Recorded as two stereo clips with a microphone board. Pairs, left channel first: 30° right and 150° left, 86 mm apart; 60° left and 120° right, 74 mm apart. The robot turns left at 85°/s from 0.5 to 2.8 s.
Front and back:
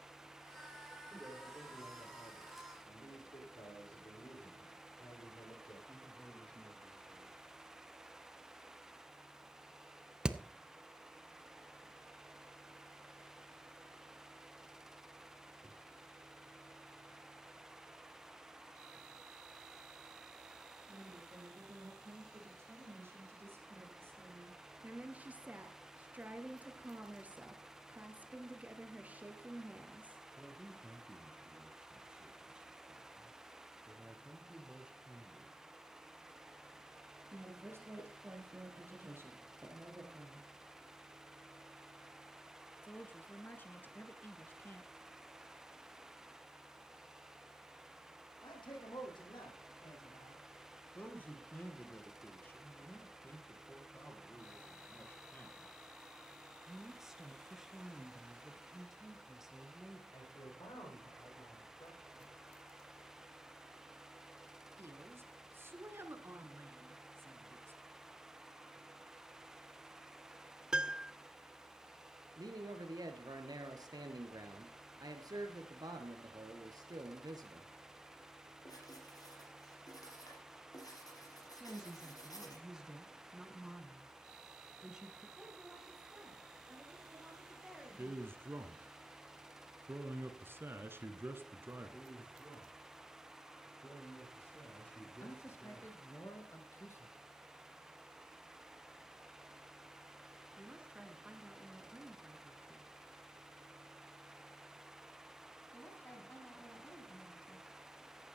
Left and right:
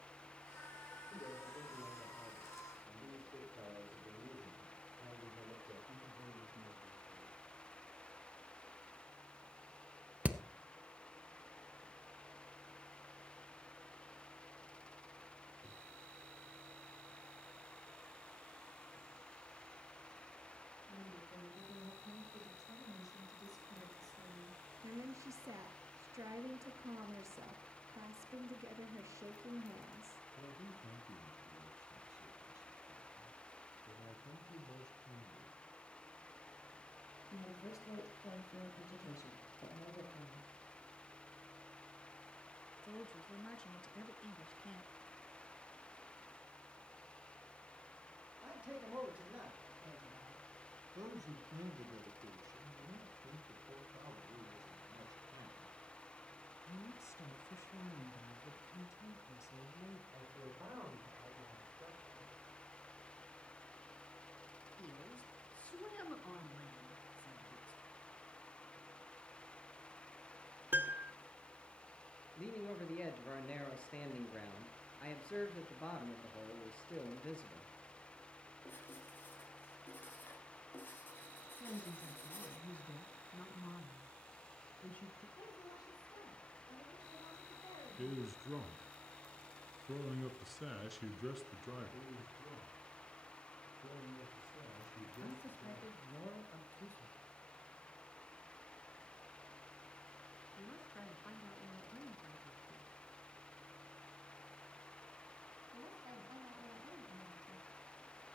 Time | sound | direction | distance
1.1 | a man speaking | 85° left | 7 m
5.9 | a man speaking | 105° right | 2.5 m
10.2 | hammering | 145° right | 0.8 m
15.6 | a microwave | 150° left | 1.1 m
20.9 | a woman speaking | 90° left | 4.5 m
24.8 | a woman speaking | 145° right | 1.7 m
30.4 | a man speaking | 75° left | 2.5 m
37.3 | a woman speaking | 95° left | 3.5 m
42.8 | a woman speaking | straight ahead | 1.1 m
48.4 | a man speaking | 50° right | 4.5 m
51.0 | a man speaking | 95° right | 2.5 m
56.7 | a woman speaking | 65° left | 1.4 m
60.1 | a man speaking | 60° right | 8 m
64.8 | a woman speaking | 120° left | 1.5 m
70.7 | a piano | 140° right | 0.6 m
72.4 | a man speaking | 135° left | 1.9 m
78.7 | writing | 5° left | 3.5 m
81.6 | a woman speaking | 80° left | 1.7 m
85.4 | a woman speaking | 65° left | 3.5 m
88.0 | a man speaking | 155° left | 1.2 m
91.9 | a man speaking | 40° left | 3 m
95.0 | a man speaking | 15° left | 1.9 m
100.6 | a woman speaking | 110° left | 1.1 m
105.7 | a woman speaking | 95° right | 3.5 m